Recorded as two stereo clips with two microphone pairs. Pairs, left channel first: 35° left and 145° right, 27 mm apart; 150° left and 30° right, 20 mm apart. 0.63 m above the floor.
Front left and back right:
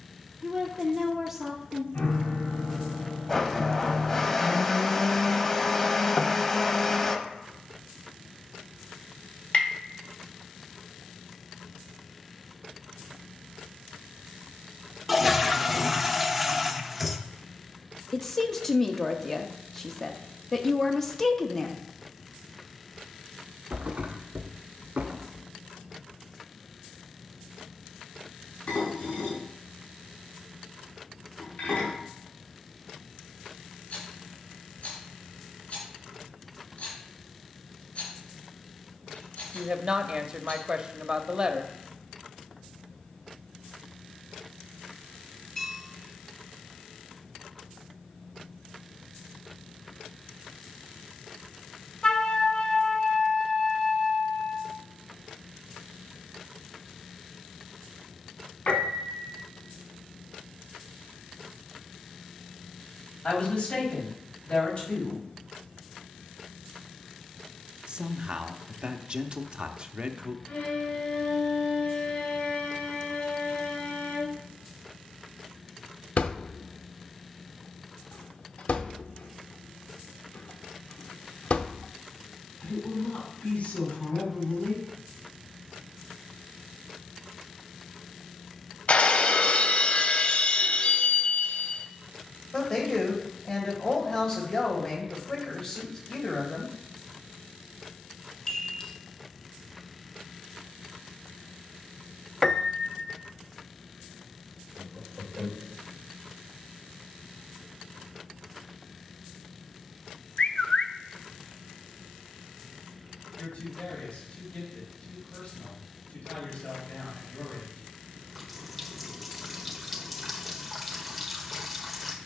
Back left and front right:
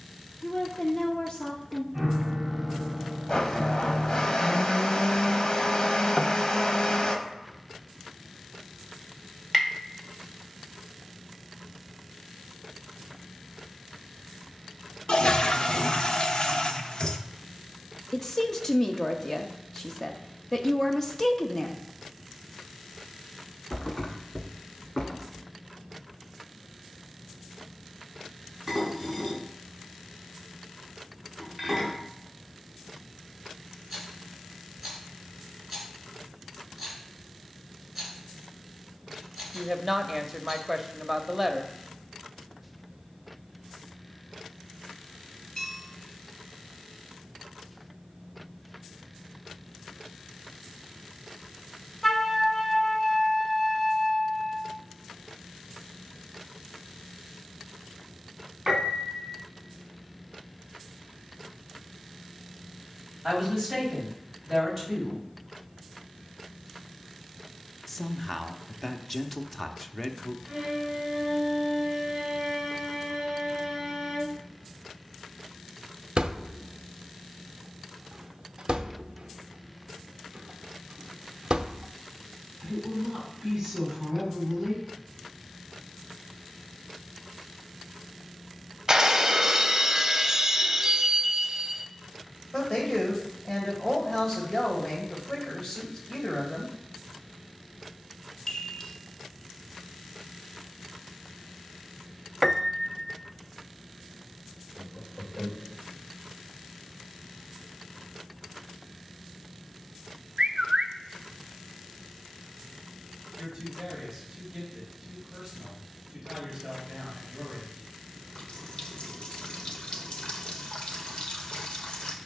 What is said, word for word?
You want to know or something? It seems to me, Dorothea, she said, that you are mistaken there. You have not answered my question about the letter. I was mistaken. There are two. Somehow, at that gentle touch, Redcoat... It will not be so forever, Lily. But they do, and an old house of yellow named the Flicker suits either of them. You're too various, too gifted, too personal to tie yourself down at your age.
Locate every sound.
0.4 s a woman speaking: 150° left, 1.2 m
1.9 s a piano: 40° left, 5 m
3.3 s a blender: 105° left, 0.9 m
6.2 s knocking: 65° left, 0.7 m
9.5 s tapping: 65° left, 2 m
15.1 s a toilet flushing: 130° left, 0.8 m
18.1 s a woman speaking: 100° left, 0.9 m
23.7 s a thud: 160° right, 1.3 m
28.7 s dishes clattering: 55° left, 4 m
33.9 s a rattle: 60° left, 3.5 m
39.5 s a woman speaking: 105° right, 0.9 m
45.6 s a bell: 100° left, 2.0 m
52.0 s a flute: 75° left, 0.9 m
58.7 s a piano: 55° left, 3.5 m
63.2 s a woman speaking: 60° left, 3.5 m
67.9 s a man speaking: 135° right, 0.8 m
70.5 s a violin: 30° left, 3 m
76.2 s a thud: 5° left, 0.6 m
82.6 s a woman speaking: 50° left, 4.5 m
88.9 s breaking glass: 25° left, 0.6 m
92.5 s a man speaking: 95° left, 2.5 m
98.5 s a chime: 95° left, 1.1 m
102.4 s a piano: 85° left, 0.6 m
104.8 s laughter: 160° left, 2.5 m
110.4 s a bird: 10° right, 0.6 m
113.4 s a man speaking: 60° left, 3.5 m
118.3 s a running tap: 120° left, 1.4 m